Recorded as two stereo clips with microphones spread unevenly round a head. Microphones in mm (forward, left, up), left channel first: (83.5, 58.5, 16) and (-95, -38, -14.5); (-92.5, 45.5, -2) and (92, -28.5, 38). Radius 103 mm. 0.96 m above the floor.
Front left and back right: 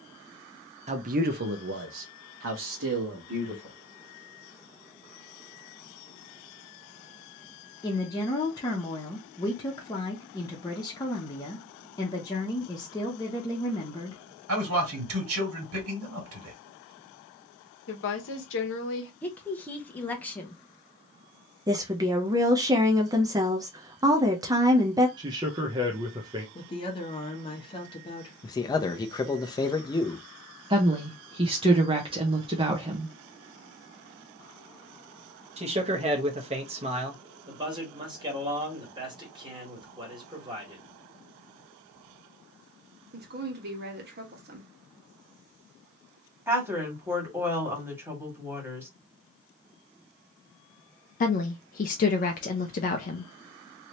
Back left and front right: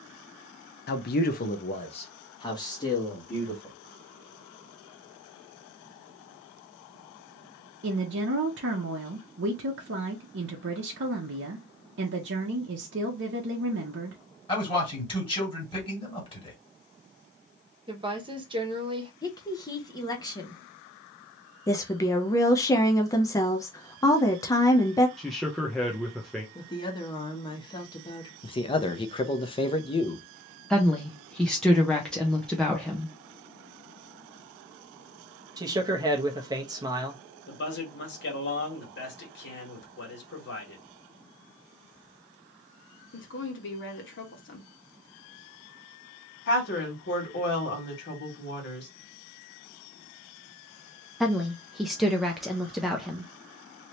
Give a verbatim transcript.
How beautiful it was. How still and beautiful. In the general turmoil, we took flight into British Columbia, and the journey is still vividly remembered. I was watching two children picking them up today. Devices generally. Hickney Heath election. This would be a real sharing of themselves, all their time and bet. She shook her head with a faint. With the other arm, I felt about. With the other, he crippled the favorite ewe. Suddenly, he stood erect and looked about him. She shook her head with a faint smile. The buzzard must get along the best it can with what is provided. It's going to be rather troublesome. Catherine poured oil on the troubled waters. Suddenly, he stood erect and looked about him.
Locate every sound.
0.9 s a man speaking: 160° left, 0.7 m; by 3.8 s 125° right, 1.7 m
7.8 s a woman speaking: 45° right, 0.8 m
14.5 s a man speaking: 140° right, 1.9 m
17.9 s a woman speaking: 50° left, 1.0 m
19.2 s a woman speaking: 120° left, 0.9 m
21.7 s a woman speaking: straight behind, 0.5 m
25.2 s a man speaking: 135° right, 0.6 m
26.6 s a woman speaking: 95° left, 1.1 m
28.4 s a man speaking: 105° left, 0.6 m
30.7 s a woman speaking: 140° right, 0.9 m
35.6 s a man speaking: 100° right, 0.9 m
37.5 s a man speaking: 145° left, 1.7 m
43.1 s a woman speaking: 175° left, 1.3 m
46.5 s a woman speaking: 130° left, 1.8 m
51.2 s a woman speaking: 75° left, 0.6 m